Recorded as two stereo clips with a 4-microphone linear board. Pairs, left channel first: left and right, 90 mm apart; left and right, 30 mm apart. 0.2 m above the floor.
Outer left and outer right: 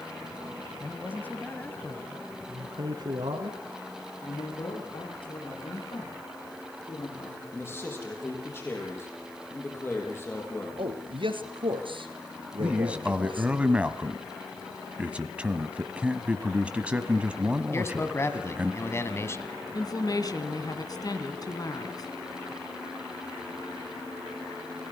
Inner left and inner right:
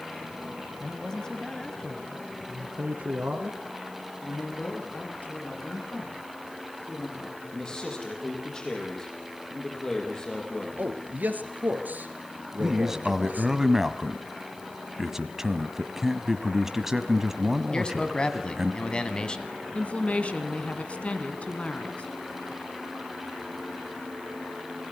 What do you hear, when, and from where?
0.8 s a man speaking: 20° left (ahead or behind), 1.5 m
2.5 s a man speaking: 55° right (ahead or behind), 1.9 m
4.2 s a woman speaking: 70° left (ahead or behind), 9.5 m
7.5 s a man speaking: 30° left (ahead or behind), 6.5 m
10.8 s a man speaking: 70° right (ahead or behind), 3.5 m
12.6 s a man speaking: 15° right (ahead or behind), 1.3 m
17.7 s a man speaking: 30° left (ahead or behind), 2.0 m
19.8 s a woman speaking: 45° left (ahead or behind), 2 m